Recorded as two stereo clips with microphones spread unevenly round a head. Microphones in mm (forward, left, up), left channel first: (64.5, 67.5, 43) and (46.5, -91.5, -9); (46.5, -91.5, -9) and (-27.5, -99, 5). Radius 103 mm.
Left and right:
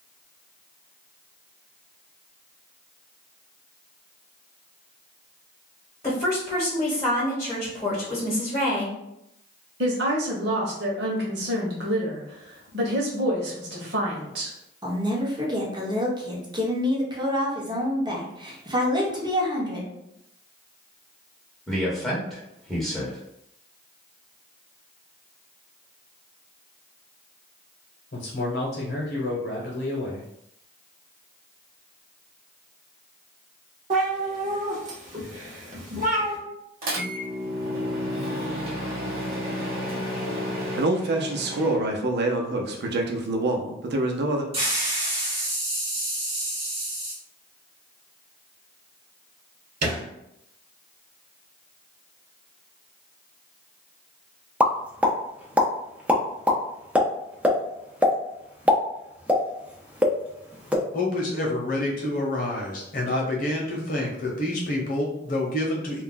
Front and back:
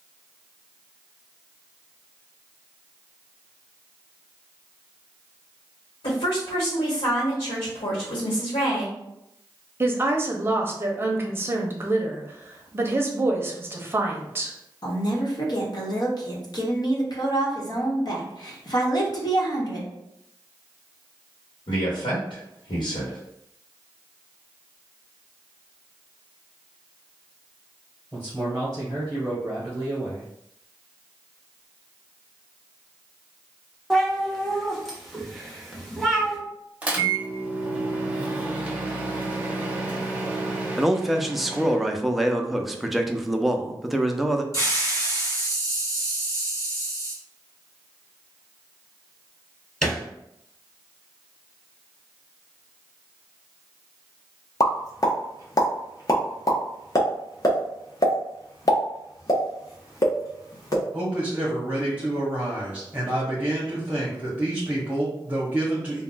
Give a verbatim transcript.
The first person we saw in the church porch was Missus Ray. His eyes had lost their unconcerned glitter, but his voice was defiant. I'll never forget the little kid giving me the coat off his own back if I live to be a hundred. The effect, he said. Once more mounting her, he rode rapidly away. An old-fashioned squirrel rifle lay on hooks projecting from the wall, but there was no other... Hope is ever ready to arise, and I began to think that these people, though given to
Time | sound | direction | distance
6.0 | a woman speaking | 20° left | 1.3 m
9.8 | a woman speaking | 135° right | 0.7 m
14.8 | a woman speaking | 25° right | 1.1 m
21.7 | a man speaking | straight ahead | 1.1 m
28.1 | a man speaking | 95° left | 0.8 m
33.9 | a cat meowing | 100° right | 0.9 m
36.8 | a microwave | 130° right | 1.0 m
40.8 | a man speaking | 85° right | 0.6 m
44.5 | a hiss | 35° right | 1.5 m
49.8 | a thud | 85° right | 2.0 m
54.6 | a pop | 5° left | 0.8 m
60.9 | a man speaking | 110° left | 0.7 m